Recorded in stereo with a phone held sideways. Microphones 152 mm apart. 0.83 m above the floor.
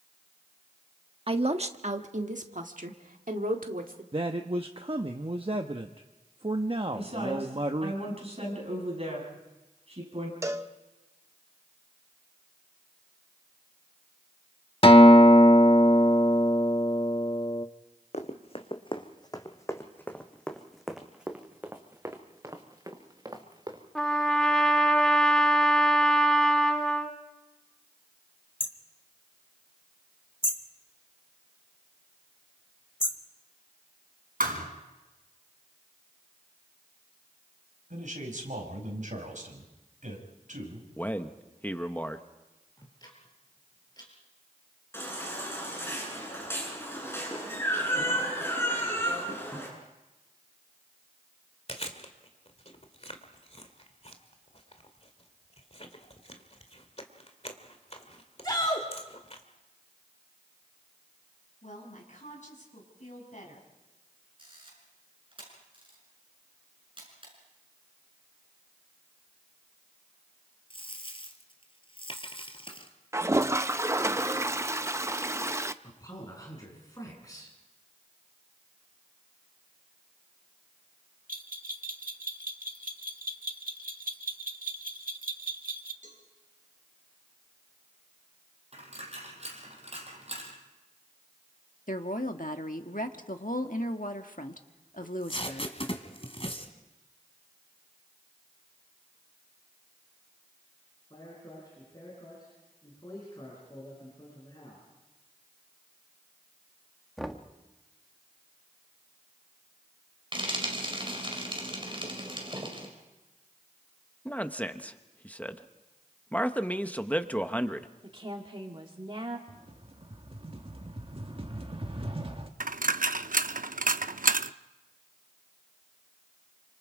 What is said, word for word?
I launched out in this posture and rode towards the. That it was coming was evident, for now, no Besides, I muttering. want to send over there. She pointed. And a shade smaller than Charleston. It, too. When, he remarked. Well, my conscience will feel better. Upon a hundred francs. Their royal battery wrecked the whole inner waterfront of Louisburg. Fire trucks, repair trucks, and police cars pulled up in front of the house. Nonsense, he said. Martha means to live to a hundred. The campaign was nap.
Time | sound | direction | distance
1.3 | a woman speaking | 40° right (ahead or behind) | 1.2 m
4.1 | a man speaking | 40° right (ahead or behind) | 0.9 m
6.9 | a woman speaking | 45° right (ahead or behind) | 7.5 m
10.4 | a cowbell | 20° right (ahead or behind) | 1.0 m
14.8 | a guitar | 40° left (ahead or behind) | 0.9 m
18.1 | running footsteps | 50° left (ahead or behind) | 2 m
23.9 | a trumpet | 5° left (ahead or behind) | 1.4 m
28.6 | hammering | 40° left (ahead or behind) | 1.2 m
34.4 | a thud | 80° right | 4 m
37.9 | a man speaking | 60° right (ahead or behind) | 5.5 m
41.0 | a man speaking | 10° left (ahead or behind) | 1.2 m
42.8 | ticking | 30° left (ahead or behind) | 5 m
44.9 | a baby crying | 15° left (ahead or behind) | 7 m
51.7 | chewing | 45° left (ahead or behind) | 2 m
58.4 | a shout | 30° left (ahead or behind) | 2 m
61.6 | a woman speaking | 55° left (ahead or behind) | 7.5 m
64.4 | a camera shutter | 35° right (ahead or behind) | 7.5 m
70.7 | a dropped coin | 40° left (ahead or behind) | 2.5 m
73.1 | a toilet flushing | 20° right (ahead or behind) | 0.6 m
75.8 | a man speaking | 25° left (ahead or behind) | 7.5 m
81.3 | a bell | 70° right (ahead or behind) | 1.2 m
86.0 | a cowbell | 60° right (ahead or behind) | 5 m
88.7 | a dropped coin | 45° right (ahead or behind) | 5 m
91.9 | a woman speaking | 70° left (ahead or behind) | 1.5 m
95.0 | tape being pulled | 40° left (ahead or behind) | 2 m
101.1 | a man speaking | 30° left (ahead or behind) | 8.5 m
107.2 | knocking | centre (ahead or behind) | 1.3 m
110.3 | frying | 35° right (ahead or behind) | 4.5 m
114.2 | a man speaking | 10° left (ahead or behind) | 1.1 m
118.0 | a woman speaking | 35° right (ahead or behind) | 2 m
119.5 | a rattle | 40° right (ahead or behind) | 1.7 m
122.6 | a dropped coin | 70° right (ahead or behind) | 0.5 m